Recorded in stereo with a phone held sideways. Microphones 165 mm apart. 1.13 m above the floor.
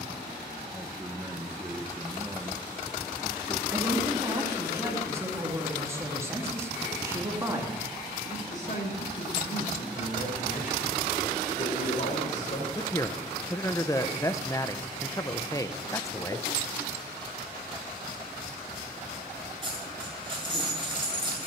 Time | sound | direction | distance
0.7 | a man speaking | 15° right (ahead or behind) | 1.1 m
3.7 | a man speaking | 15° right (ahead or behind) | 2.5 m
8.2 | a man speaking | 50° left (ahead or behind) | 5 m
12.8 | a man speaking | 20° left (ahead or behind) | 0.8 m
19.6 | a dropped coin | 30° right (ahead or behind) | 5.5 m